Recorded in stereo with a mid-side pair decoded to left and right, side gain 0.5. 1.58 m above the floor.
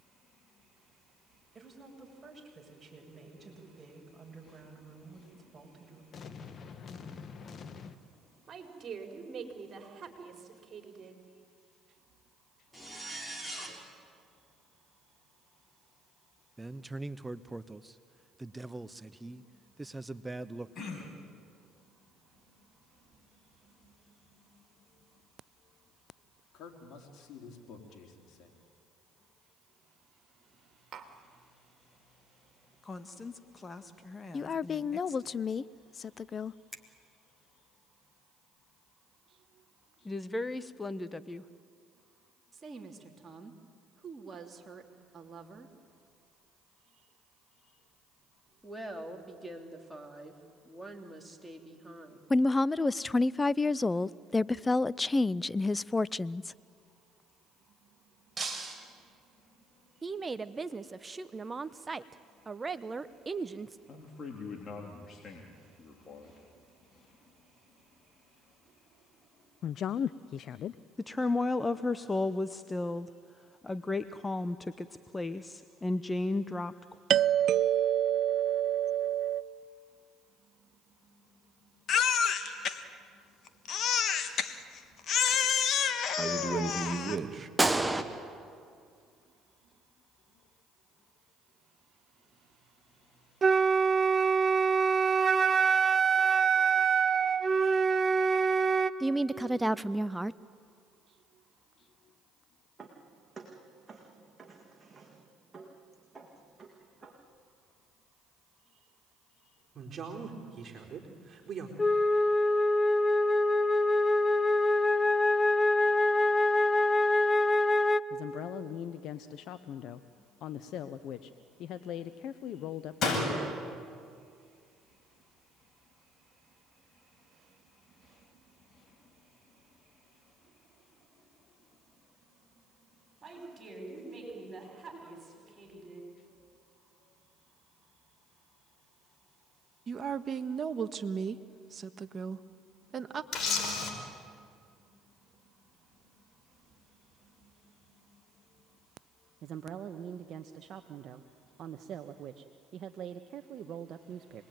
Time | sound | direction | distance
1.6 | a woman speaking | 20° right | 7.5 m
6.1 | an explosion | 50° left | 1.5 m
8.5 | a woman speaking | 40° right | 5 m
12.7 | a zipper | 15° left | 5.5 m
16.6 | a man speaking | 10° right | 0.9 m
20.8 | throat clearing | 45° left | 5.5 m
26.5 | a man speaking | 65° left | 4 m
30.9 | tapping | 45° right | 3 m
32.8 | a woman speaking | 30° left | 1.7 m
34.3 | a woman speaking | 40° left | 0.6 m
36.7 | a finger snap | 15° left | 1.9 m
40.0 | a woman speaking | 20° left | 1.1 m
42.5 | a woman speaking | 25° right | 3 m
48.6 | a woman speaking | 5° right | 3.5 m
52.3 | a woman speaking | 20° left | 0.5 m
58.4 | breaking glass | 15° right | 4.5 m
60.0 | a woman speaking | 20° right | 0.8 m
63.9 | a man speaking | 40° left | 3 m
69.6 | a man speaking | 60° left | 0.5 m
71.0 | a woman speaking | 20° left | 0.8 m
77.1 | a doorbell | 55° right | 0.7 m
81.9 | a baby crying | 60° left | 1.4 m
86.2 | a man speaking | 25° right | 2 m
87.6 | a gunshot | 5° right | 1.3 m
93.4 | a flute | 35° right | 0.8 m
99.0 | a woman speaking | 5° right | 0.6 m
102.8 | footsteps | 20° right | 6 m
109.8 | a man speaking | 40° right | 4 m
111.8 | a flute | 25° left | 0.6 m
118.1 | a woman speaking | 65° left | 0.9 m
123.0 | a door slam | 50° left | 8 m
133.2 | a woman speaking | 30° right | 9.5 m
139.9 | a woman speaking | 40° right | 1.6 m
143.3 | a camera shutter | 50° left | 5 m
149.4 | a woman speaking | 55° right | 1.2 m